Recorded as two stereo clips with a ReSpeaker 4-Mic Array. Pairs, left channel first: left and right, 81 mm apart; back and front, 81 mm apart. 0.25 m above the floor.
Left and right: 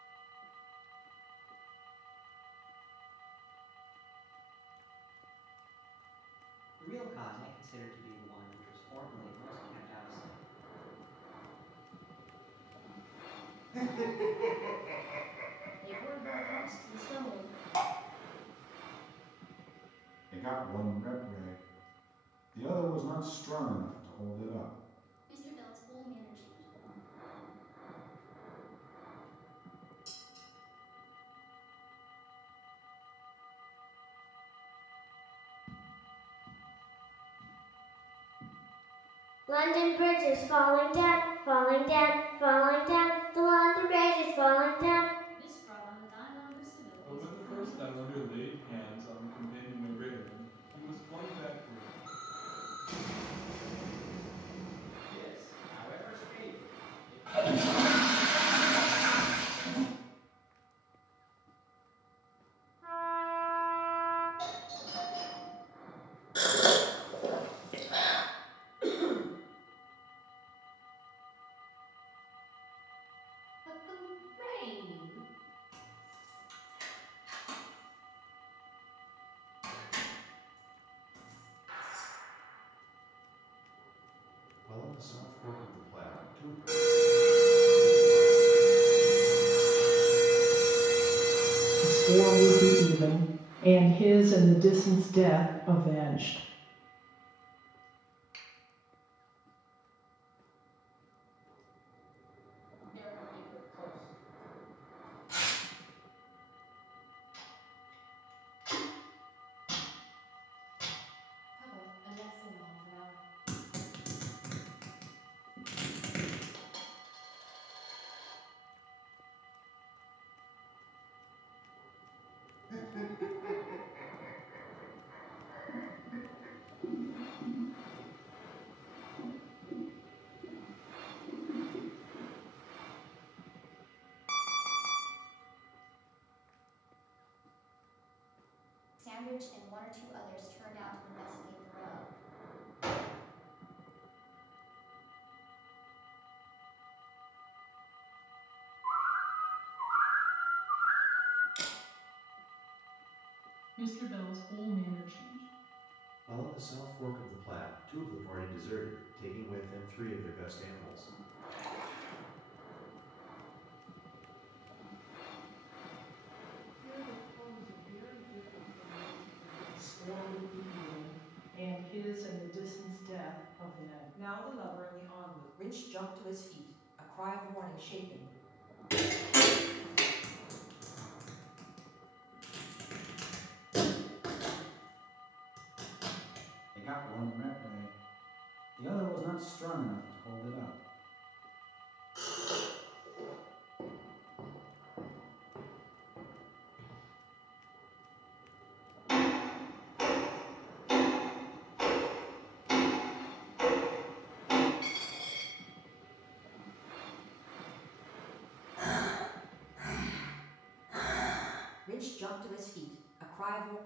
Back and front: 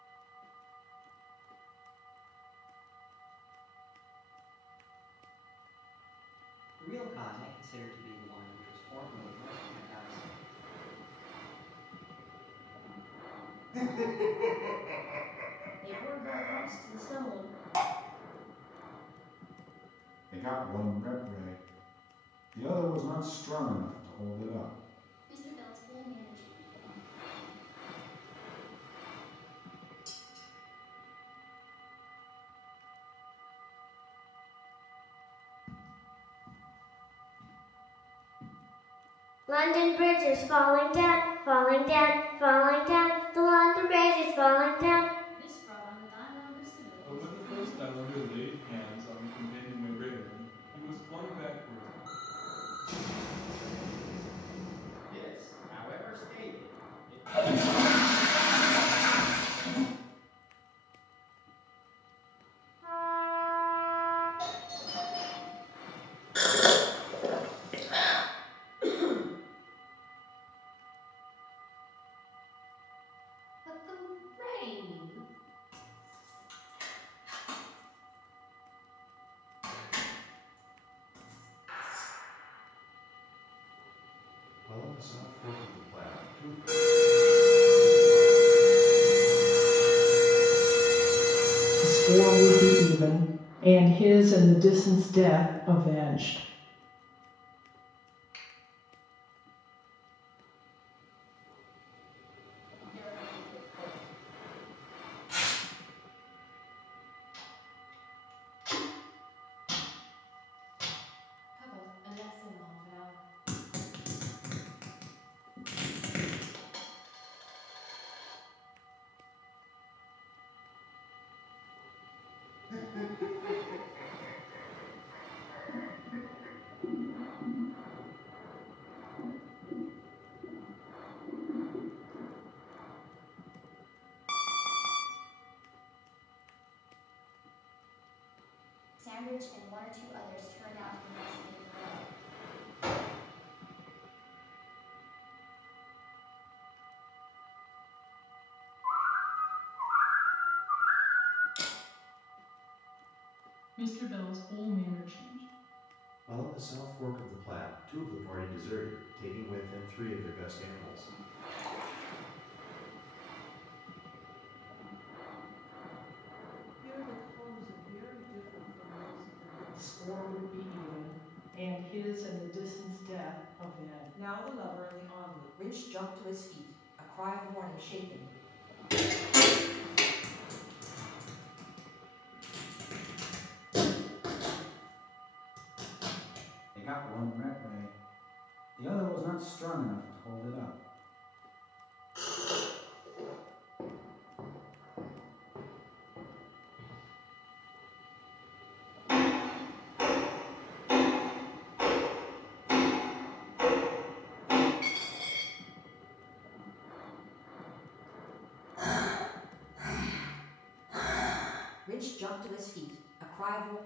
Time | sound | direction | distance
6.8 | a man speaking | 175° left | 1.1 m
13.7 | laughter | straight ahead | 1.8 m
15.8 | a woman speaking | 35° right | 1.4 m
17.7 | dripping | 45° left | 0.5 m
20.3 | a man speaking | 15° left | 1.6 m
25.3 | a woman speaking | 5° right | 1.8 m
30.1 | dishes clattering | 40° right | 1.9 m
35.7 | footsteps | 100° right | 0.6 m
39.5 | singing | 95° left | 0.7 m
45.4 | a woman speaking | straight ahead | 1.3 m
47.0 | a man speaking | 75° right | 1.1 m
52.1 | an explosion | 165° left | 0.7 m
55.1 | a man speaking | 65° right | 1.5 m
57.3 | a toilet flushing | 150° right | 0.6 m
62.8 | a trumpet | 10° right | 0.5 m
64.4 | a doorbell | 40° left | 1.3 m
66.3 | a gasp | 100° left | 0.6 m
68.8 | a cough | 20° right | 1.0 m
73.7 | a woman speaking | 15° right | 1.5 m
75.7 | keys jangling | 60° right | 1.5 m
81.7 | a gunshot | 95° right | 0.8 m
84.7 | a man speaking | 145° right | 1.5 m
86.7 | an alarm | 125° right | 1.6 m
91.8 | a woman speaking | 25° right | 1.9 m
98.3 | a finger snap | 140° right | 1.2 m
102.9 | tearing paper | 95° left | 1.3 m
107.3 | tape being pulled | 125° left | 1.6 m
111.6 | a woman speaking | 105° left | 1.5 m
113.5 | tearing paper | 40° left | 0.6 m
116.5 | a dropped coin | 105° left | 0.8 m
122.7 | laughter | 170° left | 1.1 m
125.7 | boiling | 25° left | 0.7 m
134.3 | an alarm clock | 120° left | 0.6 m
139.0 | a woman speaking | 10° right | 1.1 m
142.8 | a gunshot | 35° right | 1.0 m
148.8 | a bird | 50° left | 0.7 m
151.6 | a camera shutter | 175° right | 0.6 m
153.8 | a woman speaking | 120° left | 0.9 m
156.3 | a man speaking | 35° right | 1.6 m
161.4 | a splash | 125° left | 0.7 m
166.8 | a woman speaking | 5° left | 1.6 m
169.7 | a woman speaking | 55° right | 1.3 m
174.2 | a woman speaking | 5° right | 1.5 m
175.6 | a woman speaking | 15° left | 1.1 m
178.9 | a thud | 145° left | 0.7 m
180.2 | tearing paper | 5° left | 1.1 m
186.8 | a man speaking | 160° right | 1.0 m
192.2 | a gasp | 125° left | 1.1 m
193.8 | footsteps | 105° right | 0.7 m
199.1 | ticking | 10° left | 0.5 m
204.8 | a dropped coin | 55° right | 1.2 m
208.8 | a gasp | 30° left | 1.0 m
211.9 | a woman speaking | 5° right | 1.9 m